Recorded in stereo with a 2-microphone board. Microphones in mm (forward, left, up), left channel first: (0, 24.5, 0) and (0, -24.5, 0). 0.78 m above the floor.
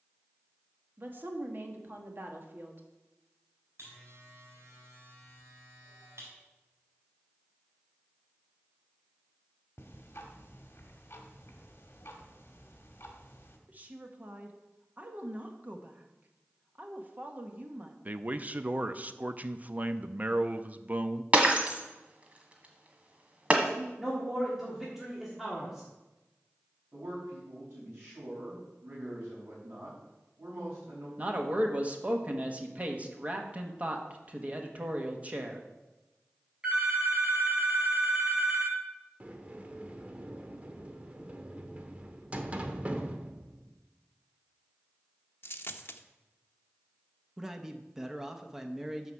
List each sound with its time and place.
1.0 s a woman speaking: 45° right (ahead or behind), 1.4 m
3.8 s a buzzer: 70° right (ahead or behind), 3.5 m
9.8 s ticking: 50° left (ahead or behind), 1.5 m
13.7 s a woman speaking: 35° right (ahead or behind), 1.1 m
18.1 s a man speaking: 35° right (ahead or behind), 0.5 m
21.3 s breaking glass: 25° right (ahead or behind), 1.5 m
23.6 s a man speaking: 5° right (ahead or behind), 1.5 m
26.9 s a man speaking: 50° right (ahead or behind), 5 m
31.2 s a man speaking: 30° right (ahead or behind), 1.2 m
36.6 s a phone ringing: 25° right (ahead or behind), 3.5 m
39.2 s a sliding door: 25° right (ahead or behind), 1.0 m
45.4 s a dropped coin: 50° left (ahead or behind), 0.7 m
47.4 s a man speaking: 15° right (ahead or behind), 0.8 m